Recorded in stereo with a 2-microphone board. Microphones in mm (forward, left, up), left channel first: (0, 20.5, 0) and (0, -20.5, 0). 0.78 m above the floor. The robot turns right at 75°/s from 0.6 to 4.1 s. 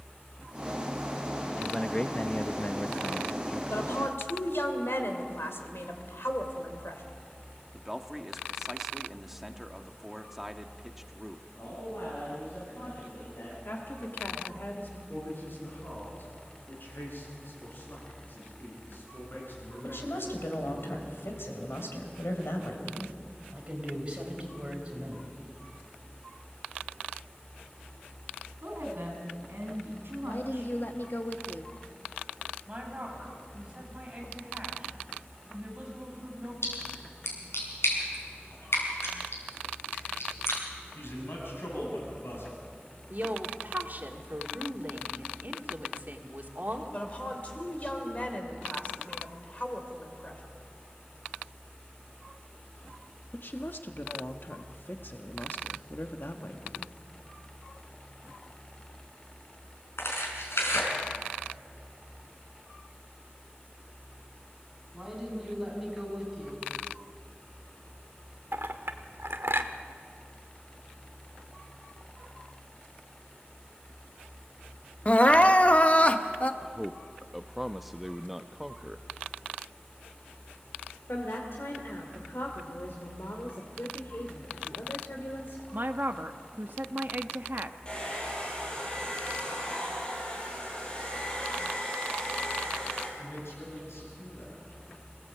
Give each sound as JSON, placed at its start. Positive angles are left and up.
{"t": 1.6, "sound": "a man speaking", "azimuth_deg": 10, "distance_m": 0.5}
{"t": 3.7, "sound": "a woman speaking", "side_deg": 70, "distance_m": 3.0}
{"t": 7.7, "sound": "a man speaking", "side_deg": -5, "distance_m": 1.5}
{"t": 11.5, "sound": "a man speaking", "side_deg": 70, "distance_m": 7.0}
{"t": 13.7, "sound": "a woman speaking", "side_deg": 55, "distance_m": 2.0}
{"t": 15.1, "sound": "a man speaking", "side_deg": 50, "distance_m": 10.0}
{"t": 19.8, "sound": "a woman speaking", "side_deg": 70, "distance_m": 4.0}
{"t": 23.5, "sound": "a man speaking", "side_deg": -30, "distance_m": 5.0}
{"t": 28.6, "sound": "a woman speaking", "side_deg": -65, "distance_m": 5.5}
{"t": 30.2, "sound": "a woman speaking", "side_deg": 55, "distance_m": 1.3}
{"t": 32.6, "sound": "a woman speaking", "side_deg": -25, "distance_m": 6.0}
{"t": 36.6, "sound": "a splash", "side_deg": 80, "distance_m": 6.5}
{"t": 41.0, "sound": "a man speaking", "side_deg": 70, "distance_m": 6.0}
{"t": 43.1, "sound": "a woman speaking", "side_deg": -45, "distance_m": 2.5}
{"t": 46.9, "sound": "a woman speaking", "side_deg": 35, "distance_m": 3.5}
{"t": 53.3, "sound": "a woman speaking", "side_deg": 60, "distance_m": 1.2}
{"t": 60.0, "sound": "tearing paper", "side_deg": 85, "distance_m": 5.0}
{"t": 64.9, "sound": "a woman speaking", "side_deg": -10, "distance_m": 6.5}
{"t": 68.5, "sound": "a clink", "side_deg": -75, "distance_m": 1.1}
{"t": 75.0, "sound": "crying", "side_deg": 35, "distance_m": 0.9}
{"t": 76.6, "sound": "a man speaking", "side_deg": -5, "distance_m": 0.6}
{"t": 81.1, "sound": "a woman speaking", "side_deg": 75, "distance_m": 2.0}
{"t": 85.7, "sound": "a woman speaking", "side_deg": -55, "distance_m": 0.8}
{"t": 87.8, "sound": "a hair dryer", "side_deg": 20, "distance_m": 6.0}
{"t": 93.2, "sound": "a man speaking", "side_deg": 85, "distance_m": 9.5}